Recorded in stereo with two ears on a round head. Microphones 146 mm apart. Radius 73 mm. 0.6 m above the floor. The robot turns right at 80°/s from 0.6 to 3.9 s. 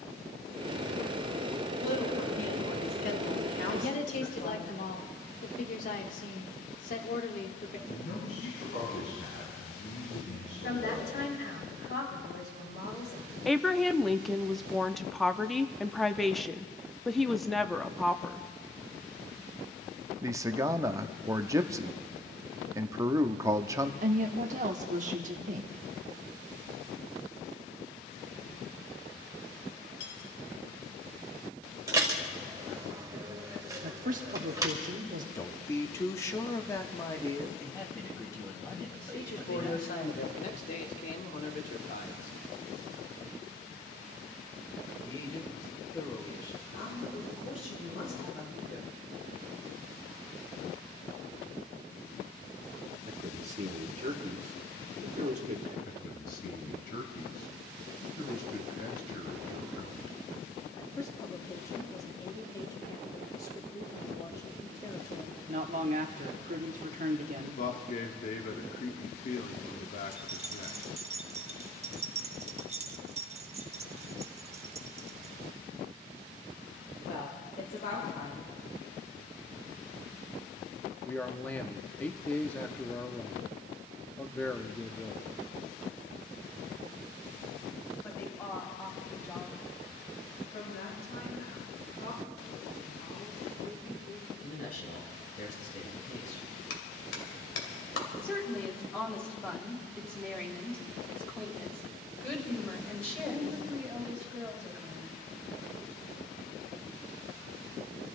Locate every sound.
1.8 s a woman speaking: 35° right, 6 m; by 4.7 s 135° left, 6 m
3.7 s a woman speaking: 40° left (ahead or behind), 1.6 m; by 7.8 s 50° left (ahead or behind), 1.6 m
7.9 s a man speaking: 75° left (ahead or behind), 5.5 m
10.6 s a woman speaking: 75° left (ahead or behind), 5 m
13.4 s a woman speaking: centre (ahead or behind), 0.6 m
20.2 s a man speaking: 20° right (ahead or behind), 0.7 m
24.0 s a woman speaking: 50° right (ahead or behind), 1.0 m
30.0 s cutlery clinking: 80° left, 3 m
31.9 s dishes clattering: 20° right (ahead or behind), 1.9 m
33.8 s a woman speaking: 50° right (ahead or behind), 1.4 m
35.4 s a man speaking: 20° left (ahead or behind), 1.0 m
37.6 s a man speaking: 20° left (ahead or behind), 3.5 m
39.0 s a man speaking: 60° left (ahead or behind), 3 m
40.4 s a man speaking: 50° left (ahead or behind), 2.0 m
45.0 s a man speaking: 20° left (ahead or behind), 2.5 m
46.7 s a woman speaking: 50° left (ahead or behind), 7.5 m
53.0 s a man speaking: 45° right (ahead or behind), 1.6 m
55.9 s a man speaking: 60° left (ahead or behind), 3 m
60.8 s a woman speaking: 20° left (ahead or behind), 1.2 m
65.5 s a man speaking: 45° right (ahead or behind), 1.1 m
67.4 s a man speaking: 50° left (ahead or behind), 1.4 m
70.1 s keys jangling: 40° right (ahead or behind), 0.9 m
77.1 s a woman speaking: 45° left (ahead or behind), 2.5 m
81.0 s a man speaking: 10° left (ahead or behind), 0.7 m
88.0 s a woman speaking: 15° left (ahead or behind), 3 m
90.5 s a woman speaking: 50° left (ahead or behind), 6.5 m
94.4 s a man speaking: 55° left (ahead or behind), 5 m
96.7 s a clap: 75° left (ahead or behind), 2.5 m
98.2 s a woman speaking: 5° left (ahead or behind), 3 m
103.3 s a woman speaking: 10° right (ahead or behind), 2.5 m